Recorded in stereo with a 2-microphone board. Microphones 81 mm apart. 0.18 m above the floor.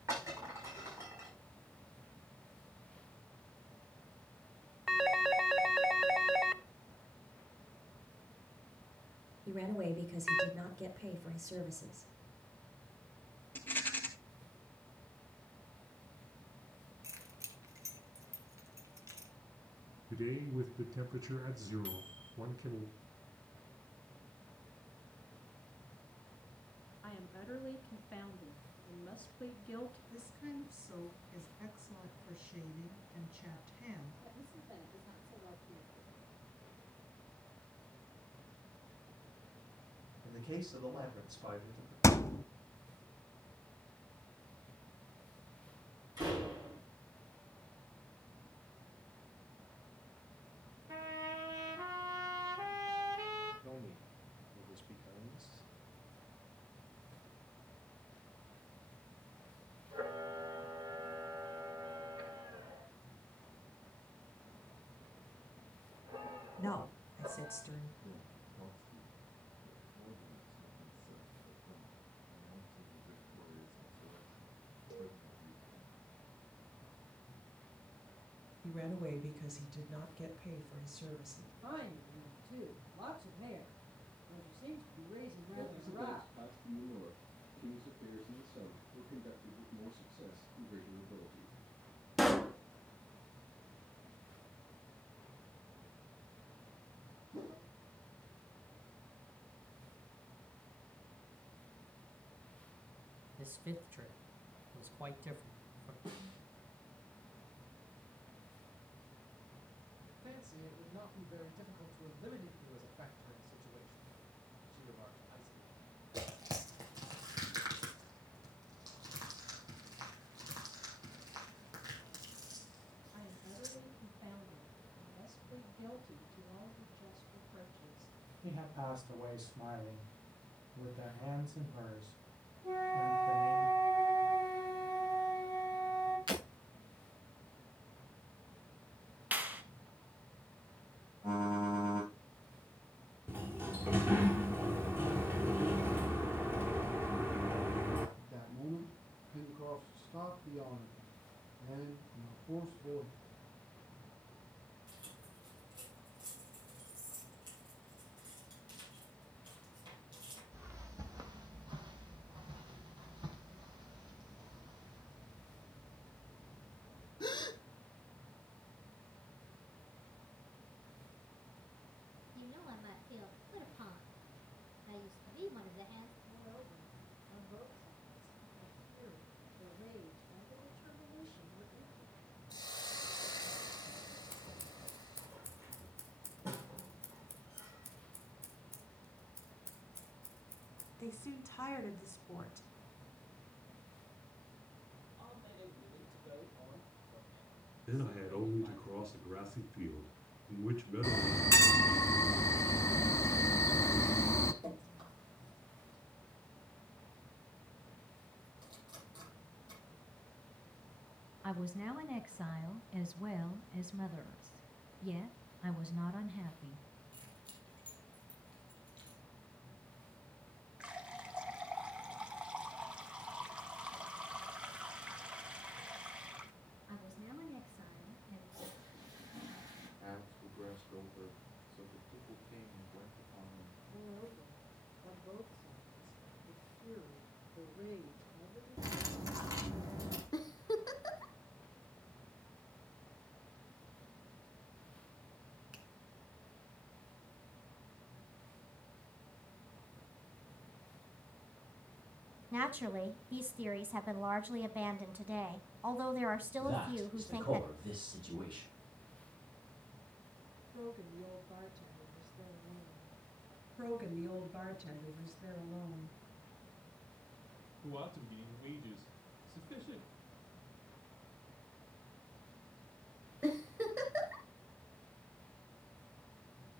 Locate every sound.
0.1 s breaking glass: 40° right (ahead or behind), 9.5 m
4.9 s a phone ringing: centre (ahead or behind), 0.6 m
9.5 s a woman speaking: 40° right (ahead or behind), 3.5 m
13.6 s a rattle: 25° left (ahead or behind), 1.2 m
17.0 s keys jangling: 40° right (ahead or behind), 1.4 m
20.1 s a man speaking: 50° right (ahead or behind), 2.5 m
21.9 s a microwave: 20° left (ahead or behind), 1.2 m
27.0 s a woman speaking: 20° left (ahead or behind), 2.5 m
30.1 s a woman speaking: 20° right (ahead or behind), 3 m
34.2 s a woman speaking: 45° right (ahead or behind), 8 m
40.2 s a man speaking: 60° right (ahead or behind), 6.5 m
42.0 s a thud: 35° left (ahead or behind), 0.6 m
46.2 s a door slam: 55° right (ahead or behind), 9.5 m
50.9 s a trumpet: 40° right (ahead or behind), 2.5 m
53.6 s a man speaking: 10° right (ahead or behind), 3 m
59.9 s a camera shutter: 65° right (ahead or behind), 2.5 m
66.6 s a woman speaking: 30° left (ahead or behind), 1.5 m
68.0 s a man speaking: 80° right, 7.5 m
74.9 s a cowbell: 60° right (ahead or behind), 2.5 m
78.6 s a woman speaking: 5° right (ahead or behind), 3.5 m
81.6 s a woman speaking: 80° right, 4.5 m
85.5 s a man speaking: 70° right (ahead or behind), 6 m
92.2 s a pop: centre (ahead or behind), 0.7 m
97.3 s a whoosh: 50° right (ahead or behind), 7 m
103.4 s a man speaking: 25° right (ahead or behind), 1.2 m
106.0 s a snare drum: 85° right, 6 m
110.0 s a man speaking: 65° right (ahead or behind), 7.5 m
116.1 s tearing paper: 50° right (ahead or behind), 3 m
123.1 s a woman speaking: 60° right (ahead or behind), 4.5 m
128.4 s a man speaking: 60° right (ahead or behind), 6.5 m
132.6 s a flute: 45° right (ahead or behind), 7.5 m
136.3 s breaking glass: 65° right (ahead or behind), 9 m
139.3 s a clap: 20° right (ahead or behind), 1.0 m
141.2 s typing on a keyboard: 80° right, 9 m
143.3 s a sliding door: 30° right (ahead or behind), 1.5 m
148.2 s a man speaking: 35° right (ahead or behind), 4 m
154.9 s keys jangling: 70° right (ahead or behind), 5.5 m
160.5 s footsteps: 35° right (ahead or behind), 2.0 m; by 167.1 s 55° right (ahead or behind), 7 m
167.2 s a gasp: 70° left (ahead or behind), 0.5 m
172.3 s a woman speaking: 60° right (ahead or behind), 2.5 m
176.3 s a woman speaking: 75° right (ahead or behind), 6 m
182.5 s a hiss: 55° left (ahead or behind), 2.5 m
184.3 s scissors: 30° right (ahead or behind), 2 m
191.0 s a woman speaking: 35° left (ahead or behind), 1.7 m
195.2 s a man speaking: 60° right (ahead or behind), 5.5 m
197.9 s a man speaking: 35° right (ahead or behind), 2.5 m
201.0 s a bell: 35° left (ahead or behind), 0.8 m
204.6 s dripping: 65° right (ahead or behind), 8 m
211.4 s a woman speaking: 15° right (ahead or behind), 1.3 m
217.1 s keys jangling: 75° right (ahead or behind), 4 m
220.8 s a running tap: 15° right (ahead or behind), 1.0 m
226.9 s a woman speaking: 55° right (ahead or behind), 3 m
228.5 s a toilet flushing: 45° right (ahead or behind), 5.5 m
230.0 s a man speaking: 80° right, 8 m
233.9 s a woman speaking: 35° right (ahead or behind), 5 m
238.8 s cutlery clinking: 45° right (ahead or behind), 1.9 m
240.3 s a giggle: 50° left (ahead or behind), 0.9 m
245.7 s a finger snap: 10° right (ahead or behind), 2 m
252.5 s a woman speaking: 20° right (ahead or behind), 1.2 m
256.6 s a man speaking: 80° right, 8 m
260.7 s a woman speaking: 65° right (ahead or behind), 2.5 m
263.8 s a woman speaking: 25° right (ahead or behind), 3 m
267.8 s a man speaking: 40° right (ahead or behind), 4.5 m
273.4 s a giggle: 35° right (ahead or behind), 4 m